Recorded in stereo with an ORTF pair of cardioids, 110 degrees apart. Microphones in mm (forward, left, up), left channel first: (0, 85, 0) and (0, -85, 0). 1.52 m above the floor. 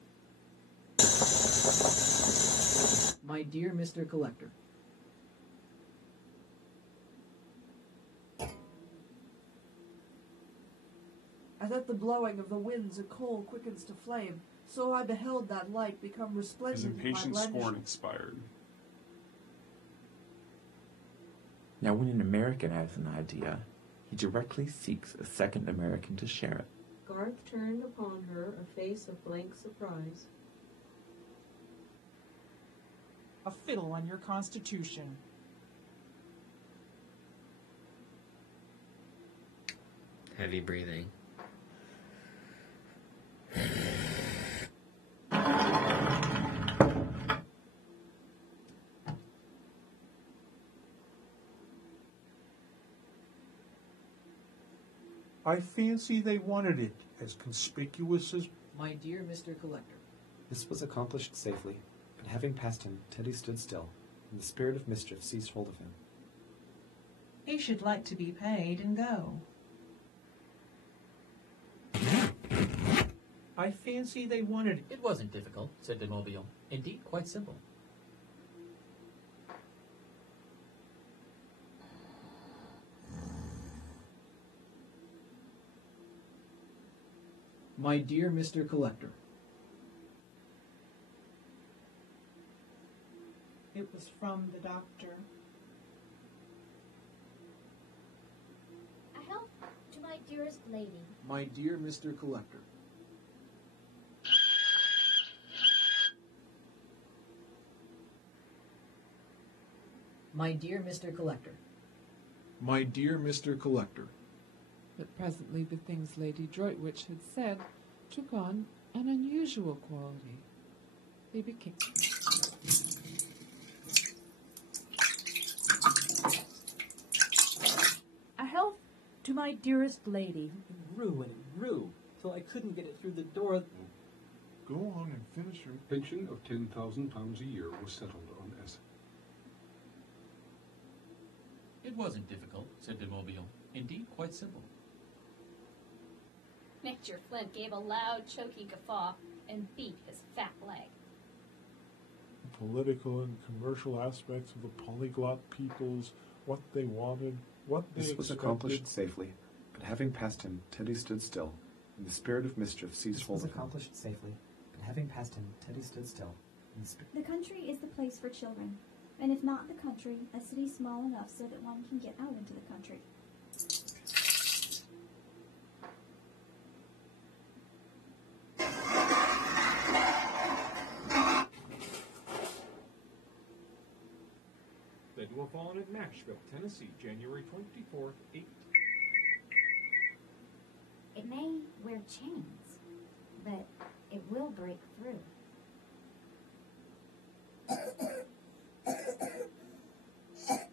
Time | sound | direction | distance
1.0 | boiling | 35° left | 0.5 m
3.2 | a man speaking | 5° right | 0.6 m
8.4 | a clunk | 20° right | 0.8 m
11.6 | a woman speaking | 30° right | 0.7 m
16.7 | a man speaking | 60° left | 0.9 m
21.8 | a man speaking | 45° right | 0.6 m
27.1 | a woman speaking | 60° left | 1.2 m
33.5 | a woman speaking | 30° right | 0.5 m
39.7 | breathing | 60° left | 0.5 m
45.3 | a sliding door | 10° right | 0.5 m
48.7 | tape being pulled | 65° left | 1.3 m
55.5 | a man speaking | 20° right | 0.7 m
58.7 | a man speaking | 70° left | 1.7 m
60.5 | a man speaking | 35° left | 0.8 m
67.5 | a woman speaking | 65° left | 1.6 m
71.9 | a zipper | 55° left | 0.5 m
73.6 | a man speaking | 65° right | 0.7 m
74.9 | a man speaking | 15° right | 1.1 m
81.8 | snoring | 5° left | 0.7 m
87.8 | a man speaking | 40° left | 0.7 m
93.7 | a woman speaking | 55° left | 1.3 m
99.1 | a woman speaking | 65° left | 1.5 m
101.2 | a man speaking | 20° right | 0.8 m
104.2 | a scream | 25° left | 0.7 m
110.3 | a man speaking | 5° right | 1.1 m
112.6 | a man speaking | 60° left | 0.6 m
115.0 | a woman speaking | 35° right | 0.5 m
121.8 | dripping | 20° right | 0.7 m
128.4 | a woman speaking | 10° right | 0.6 m
130.7 | a man speaking | 25° left | 0.9 m
133.7 | a man speaking | 40° right | 0.6 m
135.9 | a man speaking | 15° right | 0.9 m
141.8 | a man speaking | 65° right | 0.9 m
146.8 | a woman speaking | 30° right | 1.1 m
152.4 | a man speaking | 30° left | 0.6 m
158.0 | a man speaking | 10° right | 0.7 m
163.1 | a man speaking | 20° right | 1.3 m
167.1 | a woman speaking | 60° left | 0.9 m
173.5 | a splash | 55° left | 1.3 m
178.6 | a sliding door | 15° right | 0.7 m
181.5 | a splash | 40° left | 1.0 m
185.2 | a man speaking | 50° right | 0.7 m
188.7 | an alarm | 35° left | 1.0 m
191.2 | a woman speaking | 65° left | 1.4 m
197.7 | a cough | 55° left | 1.4 m